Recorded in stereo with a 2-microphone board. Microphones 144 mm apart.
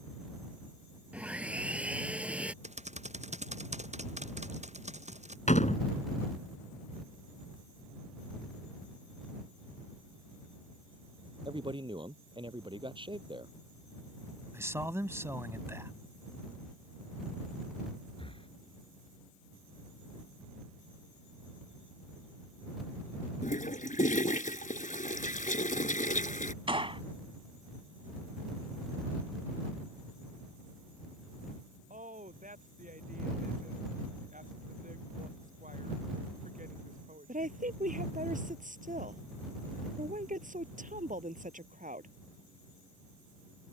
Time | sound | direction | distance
1.1 | sawing | 10° right (ahead or behind) | ?
2.6 | typing on a keyboard | 55° right (ahead or behind) | ?
5.5 | a door slam | 60° left (ahead or behind) | ?
11.4 | a man speaking | 35° right (ahead or behind) | ?
14.5 | a man speaking | 20° right (ahead or behind) | ?
18.2 | breathing | 40° left (ahead or behind) | ?
23.4 | a toilet flushing | 70° left (ahead or behind) | ?
26.7 | a gunshot | 40° right (ahead or behind) | ?
31.9 | a woman speaking | 70° right (ahead or behind) | ?
37.3 | a woman speaking | 75° right (ahead or behind) | ?